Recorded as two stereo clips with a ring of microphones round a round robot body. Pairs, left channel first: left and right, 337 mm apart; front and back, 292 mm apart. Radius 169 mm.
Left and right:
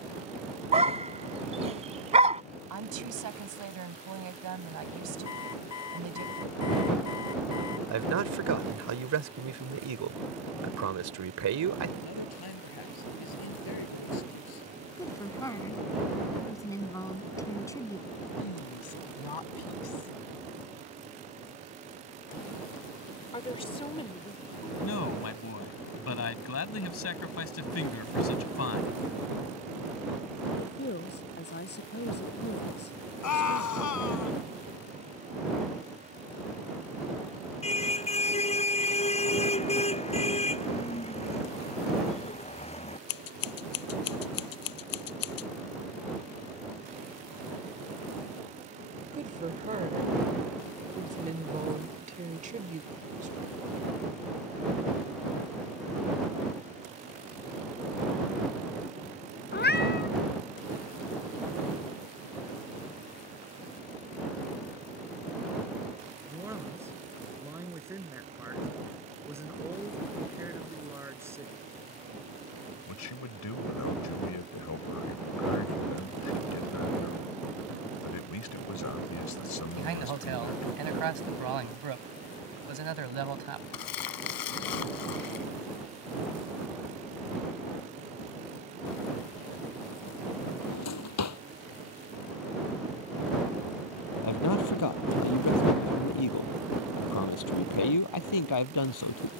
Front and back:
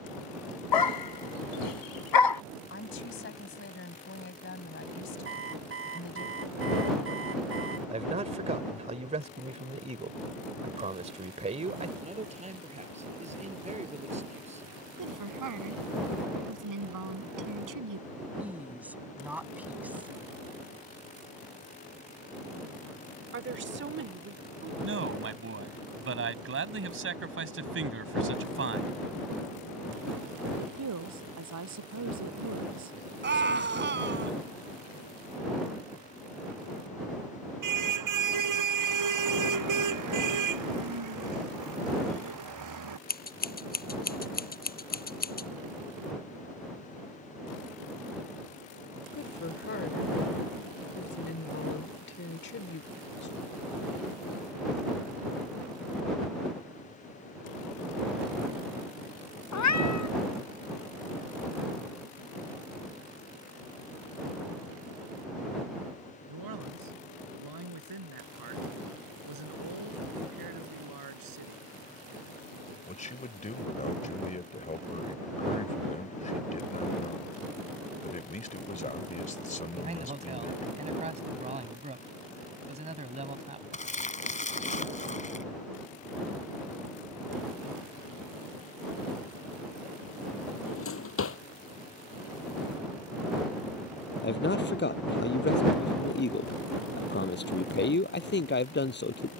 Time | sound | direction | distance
0.7 | a dog barking | 20° right | ?
2.7 | a woman speaking | 55° right | ?
5.2 | an alarm clock | 135° left | ?
7.9 | a man speaking | 115° right | ?
12.0 | a man speaking | 115° left | ?
15.0 | a woman speaking | 170° left | ?
18.4 | a woman speaking | 95° left | ?
23.3 | a woman speaking | 155° left | ?
24.8 | a man speaking | 135° left | ?
30.6 | a woman speaking | 150° left | ?
33.2 | a scream | 130° left | ?
37.6 | a car horn | 165° left | ?
43.1 | scissors | 60° left | ?
49.1 | a woman speaking | 30° right | ?
59.5 | a cat meowing | 25° left | ?
66.3 | a man speaking | 175° right | ?
72.9 | a man speaking | 60° left | ?
79.8 | a man speaking | 110° right | ?
83.7 | crumpling | 65° left | ?
90.7 | a drawer | 45° left | ?
94.2 | a man speaking | 55° left | ?